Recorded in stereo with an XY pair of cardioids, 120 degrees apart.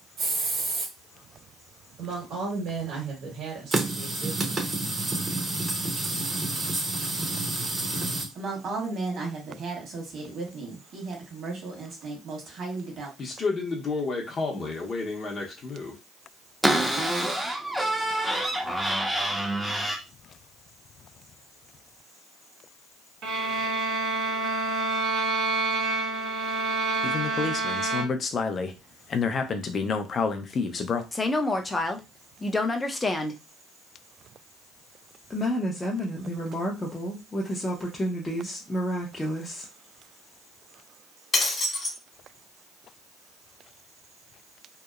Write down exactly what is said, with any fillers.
Among all the men I have had Among all the men I have had associated with me, he had a commercial instinct most highly developed. He stood in the doorway calmly, awaiting my next move. Even the policemen slumbered slyly, and there happened to be no prowling thieves abroad. Say no more, child. You don't understand. The man is eminently remarkable, with his opportunities miraculous.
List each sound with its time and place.
0.2 s a hiss: 70° right, 1.4 m
2.0 s a woman speaking: 70° right, 1.4 m
3.7 s a running tap: 25° right, 0.7 m
8.3 s a woman speaking: 55° right, 1.3 m
13.2 s a man speaking: 40° left, 0.8 m
16.6 s a cupboard door: 5° right, 0.6 m
23.2 s a violin: 65° right, 1.6 m
27.0 s a man speaking: 40° left, 0.5 m
31.1 s a woman speaking: 15° left, 0.5 m
35.3 s a woman speaking: 15° left, 0.6 m
41.3 s breaking glass: 35° left, 1.2 m